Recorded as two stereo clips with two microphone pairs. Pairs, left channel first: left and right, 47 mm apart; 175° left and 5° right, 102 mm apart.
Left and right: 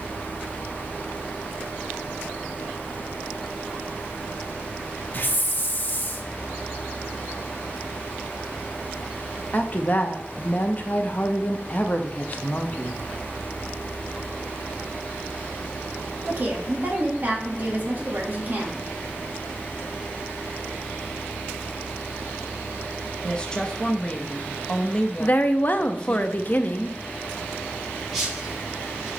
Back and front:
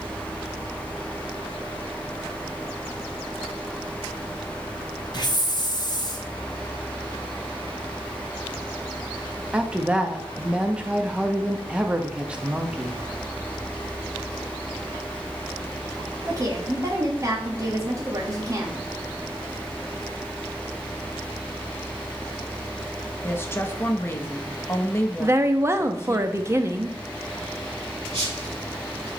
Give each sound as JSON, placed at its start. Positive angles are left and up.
{"t": 5.1, "sound": "a hiss", "azimuth_deg": 135, "distance_m": 0.8}
{"t": 9.5, "sound": "a woman speaking", "azimuth_deg": 65, "distance_m": 0.8}
{"t": 16.2, "sound": "a woman speaking", "azimuth_deg": -50, "distance_m": 1.4}
{"t": 23.2, "sound": "a woman speaking", "azimuth_deg": 135, "distance_m": 0.8}
{"t": 25.2, "sound": "a woman speaking", "azimuth_deg": 50, "distance_m": 0.7}
{"t": 28.1, "sound": "a whoosh", "azimuth_deg": 0, "distance_m": 2.5}